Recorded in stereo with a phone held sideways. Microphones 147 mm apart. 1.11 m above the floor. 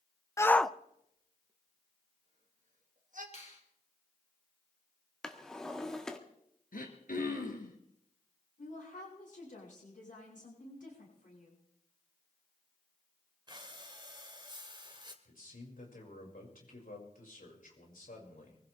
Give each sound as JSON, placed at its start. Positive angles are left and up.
{"t": 0.4, "sound": "a shout", "side_deg": 20, "distance_m": 0.6}
{"t": 3.3, "sound": "a finger snap", "side_deg": 50, "distance_m": 3.0}
{"t": 5.2, "sound": "a drawer", "side_deg": 5, "distance_m": 1.4}
{"t": 6.7, "sound": "throat clearing", "side_deg": 70, "distance_m": 2.5}
{"t": 8.6, "sound": "a woman speaking", "side_deg": 65, "distance_m": 10.0}
{"t": 13.5, "sound": "breathing", "side_deg": -30, "distance_m": 1.6}
{"t": 15.2, "sound": "a man speaking", "side_deg": 70, "distance_m": 5.5}